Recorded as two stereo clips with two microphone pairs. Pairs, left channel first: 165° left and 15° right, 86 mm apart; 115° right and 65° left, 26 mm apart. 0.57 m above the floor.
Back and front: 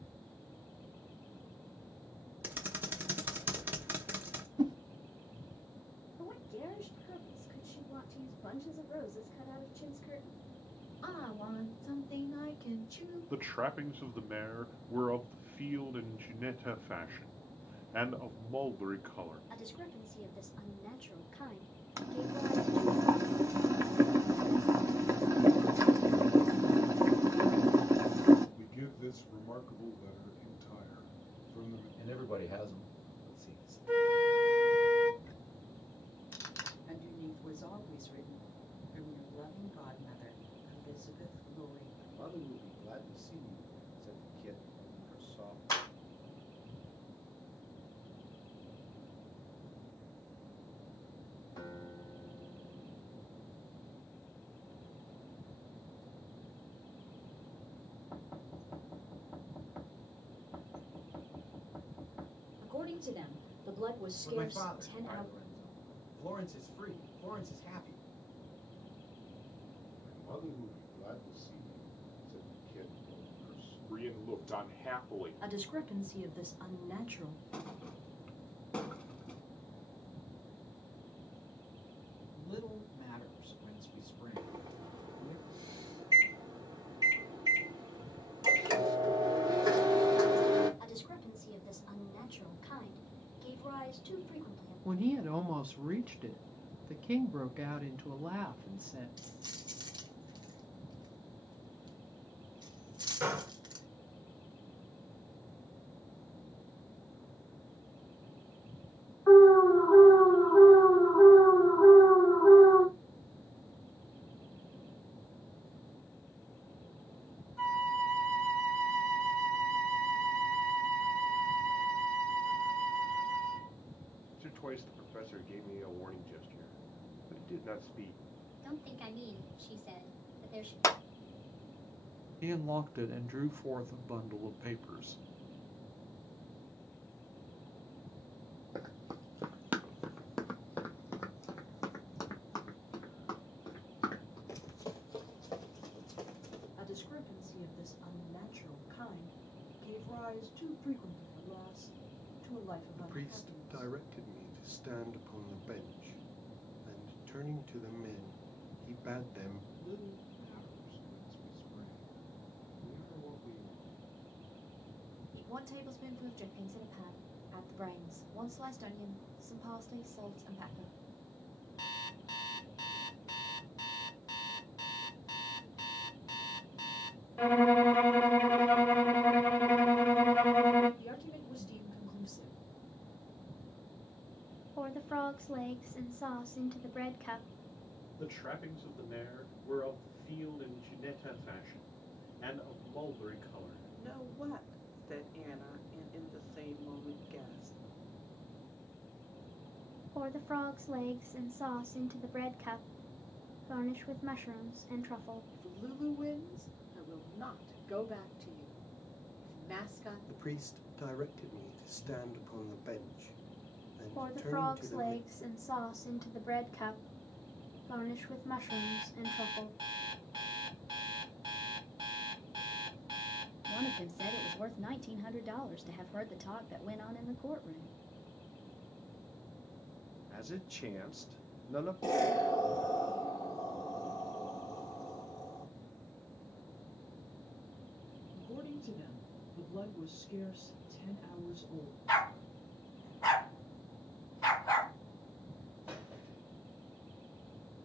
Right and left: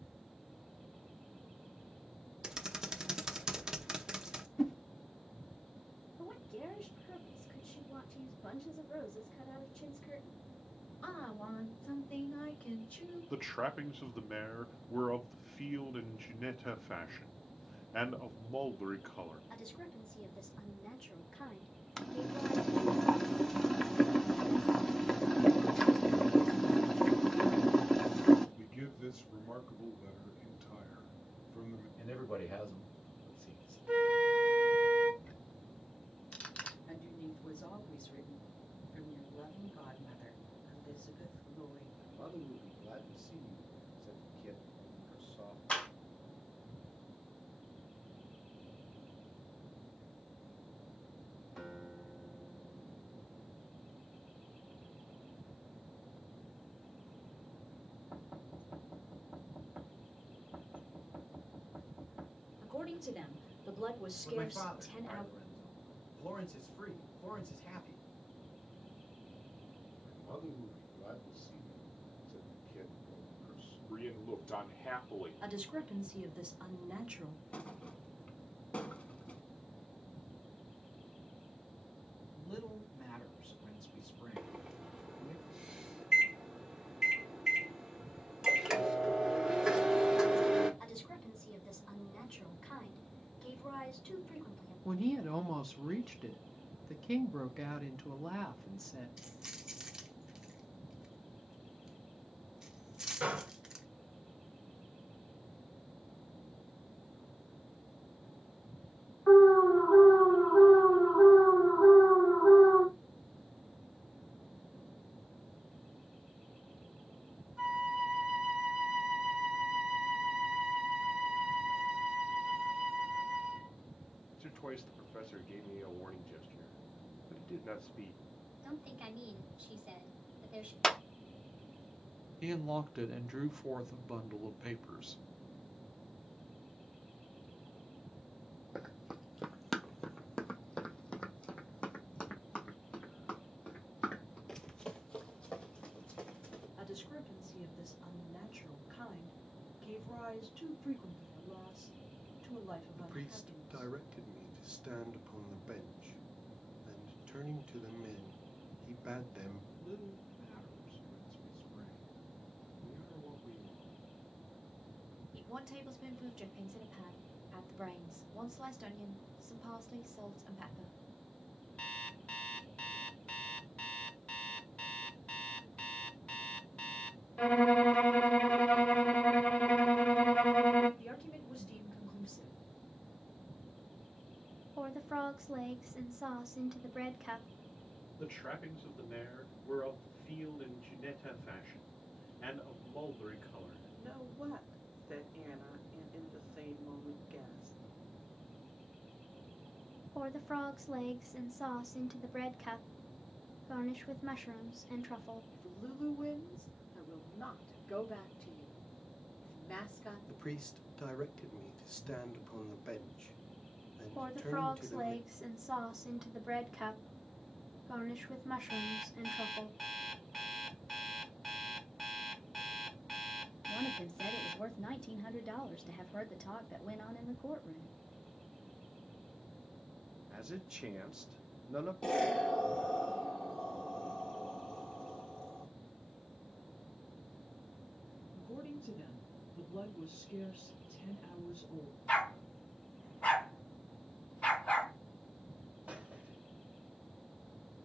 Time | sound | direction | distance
2.4 | typing on a keyboard | 30° left | 0.8 m
4.6 | a whoosh | 35° right | 0.6 m
6.2 | a woman speaking | 160° right | 0.7 m
11.0 | a woman speaking | 145° right | 2 m
13.3 | a man speaking | 15° right | 0.6 m
19.5 | a woman speaking | 120° right | 1.1 m
22.0 | boiling | 35° right | 0.7 m
28.6 | a man speaking | 135° left | 1.2 m
32.0 | a man speaking | 145° right | 2.5 m
33.9 | a flute | 50° left | 1.0 m
35.2 | ticking | 140° right | 0.6 m
36.9 | a woman speaking | 130° right | 2 m
42.0 | a man speaking | 55° left | 1.3 m
45.7 | a clap | 145° right | 2.5 m
51.6 | a guitar | 160° left | 1.6 m
58.1 | knocking | 65° left | 1.6 m
62.6 | a woman speaking | 15° right | 1.3 m
64.2 | a man speaking | 155° right | 2.5 m
70.0 | a man speaking | 130° right | 1.9 m
73.9 | a man speaking | 115° right | 1.0 m
75.4 | a woman speaking | 45° left | 1.2 m
77.5 | a thud | 120° right | 0.7 m
82.3 | a man speaking | 165° right | 2 m
84.4 | a microwave | straight ahead | 1.5 m
90.8 | a woman speaking | 175° right | 2.5 m
94.8 | a woman speaking | 40° right | 0.6 m
99.2 | keys jangling | 5° left | 0.7 m
103.2 | a gunshot | 50° left | 0.8 m
109.3 | an alarm | 150° right | 2 m
117.6 | a flute | 90° left | 1.6 m
124.3 | a man speaking | 135° right | 0.8 m
128.6 | a woman speaking | 50° left | 1.9 m
130.8 | a clap | 175° right | 0.5 m
132.4 | a woman speaking | 15° left | 0.7 m
138.8 | running footsteps | straight ahead | 0.8 m
144.5 | running footsteps | 170° right | 0.7 m
146.8 | a woman speaking | 140° left | 1.5 m
153.0 | a man speaking | 45° left | 1.0 m
159.7 | a man speaking | 175° left | 2 m
165.3 | a woman speaking | 15° left | 1.1 m
171.8 | an alarm clock | 150° right | 0.6 m
177.4 | a violin | 130° right | 0.7 m
181.0 | a woman speaking | 165° right | 1.8 m
184.8 | a woman speaking | 100° left | 0.8 m
188.2 | a man speaking | 155° right | 2.5 m
194.0 | a woman speaking | 70° left | 1.3 m
200.2 | a woman speaking | 15° right | 0.6 m
205.5 | a woman speaking | 100° right | 1.0 m
210.3 | a man speaking | 160° right | 0.8 m
214.2 | a woman speaking | 140° left | 1.1 m
218.7 | an alarm clock | 25° right | 1.0 m
223.7 | a woman speaking | 105° right | 0.7 m
230.3 | a man speaking | 70° left | 0.7 m
232.0 | an explosion | 165° right | 1.5 m
238.3 | a woman speaking | 130° right | 2 m
242.1 | a dog barking | 145° right | 2 m
245.9 | a squeak | 55° left | 1.6 m